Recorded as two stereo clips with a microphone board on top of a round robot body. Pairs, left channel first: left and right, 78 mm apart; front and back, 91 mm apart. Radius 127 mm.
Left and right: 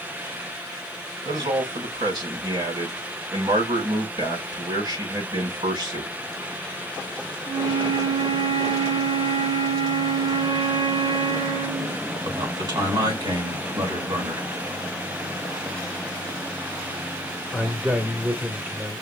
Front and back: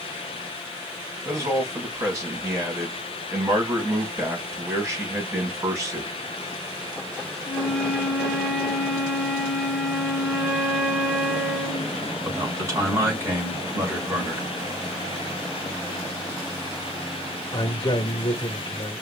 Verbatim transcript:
That is all for the present, he added, and Margaret moved back to where she had been first sitting. About the time I came, muttered Bernard. I'm dining with him tonight.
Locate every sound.
1.2 s a man speaking: 120° right, 4 m
7.5 s a flute: 115° right, 4 m
12.2 s a man speaking: 120° right, 3.5 m
17.5 s a man speaking: 20° right, 1.2 m